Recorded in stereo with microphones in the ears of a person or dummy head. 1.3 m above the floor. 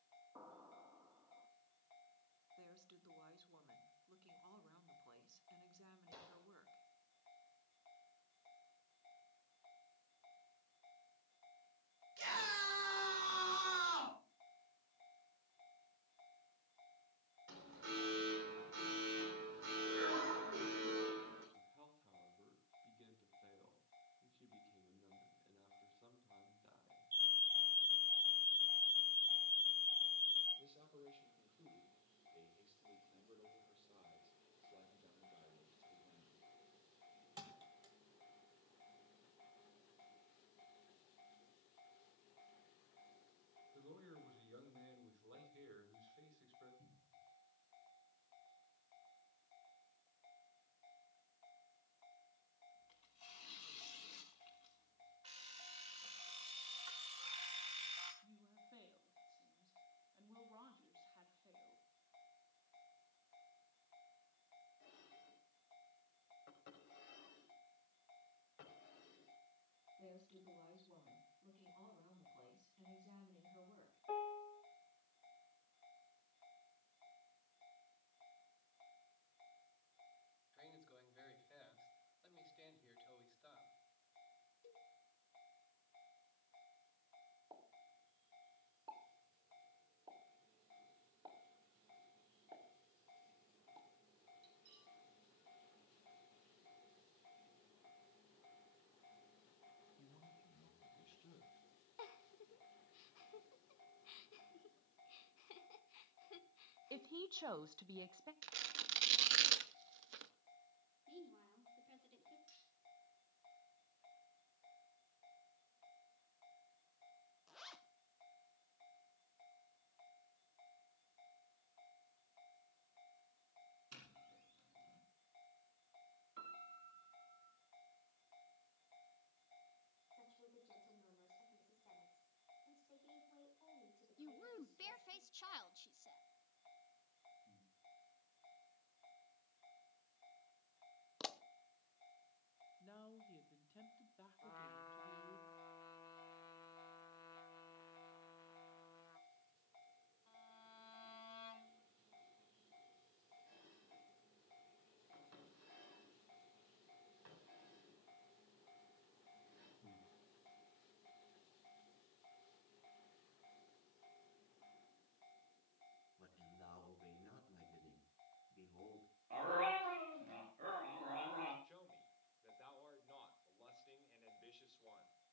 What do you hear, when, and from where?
0.3 s an explosion: 10° right (ahead or behind), 1.6 m
2.6 s a woman speaking: 80° right, 1.8 m
6.1 s a gunshot: 15° right (ahead or behind), 3.5 m
12.2 s a scream: 65° right (ahead or behind), 5.5 m
17.5 s an alarm: 65° right (ahead or behind), 3.5 m
21.6 s a man speaking: 30° right (ahead or behind), 4.5 m
27.1 s a fire alarm: 40° right (ahead or behind), 3 m
30.6 s a man speaking: 30° right (ahead or behind), 3.5 m
37.4 s a thud: 20° right (ahead or behind), 1.7 m
43.7 s a man speaking: 60° right (ahead or behind), 4 m
46.8 s a cupboard door: 20° left (ahead or behind), 6.5 m
52.8 s tearing paper: 35° left (ahead or behind), 6 m
55.2 s an alarm clock: 30° right (ahead or behind), 1.9 m
58.2 s a woman speaking: 20° right (ahead or behind), 2.0 m
64.8 s dishes clattering: 55° left (ahead or behind), 5.5 m
70.0 s a woman speaking: 35° right (ahead or behind), 9.5 m
74.1 s a piano: 25° left (ahead or behind), 1.7 m
80.5 s a man speaking: centre (ahead or behind), 4.5 m
84.6 s a cowbell: 70° left (ahead or behind), 4 m
87.5 s a pop: 20° right (ahead or behind), 3 m
94.4 s cutlery clinking: 50° right (ahead or behind), 5.5 m
100.0 s a man speaking: 80° left, 6 m
102.0 s a giggle: 65° left (ahead or behind), 1.6 m
106.9 s a woman speaking: 20° right (ahead or behind), 0.6 m
108.4 s tearing paper: 60° right (ahead or behind), 0.7 m
111.1 s a woman speaking: 30° right (ahead or behind), 3 m
112.5 s cutlery clinking: 70° right (ahead or behind), 6 m
117.5 s a zipper: centre (ahead or behind), 0.9 m
123.9 s a doorbell: 80° right, 5 m
126.4 s a piano: 55° right (ahead or behind), 3 m
130.1 s a woman speaking: 35° left (ahead or behind), 5.5 m
134.2 s a woman speaking: 20° left (ahead or behind), 0.6 m
137.4 s breathing: 25° right (ahead or behind), 6.5 m
141.2 s a pop: 5° left (ahead or behind), 0.6 m
142.8 s a woman speaking: 15° left (ahead or behind), 1.4 m
144.4 s a trumpet: 20° left (ahead or behind), 0.9 m
150.3 s a violin: 25° left (ahead or behind), 1.7 m
153.5 s dishes clattering: 85° right, 5.5 m
159.8 s breathing: 65° left (ahead or behind), 4 m
166.2 s a man speaking: 60° left (ahead or behind), 4.5 m
169.3 s a dog barking: 40° right (ahead or behind), 7 m
171.6 s a man speaking: centre (ahead or behind), 3.5 m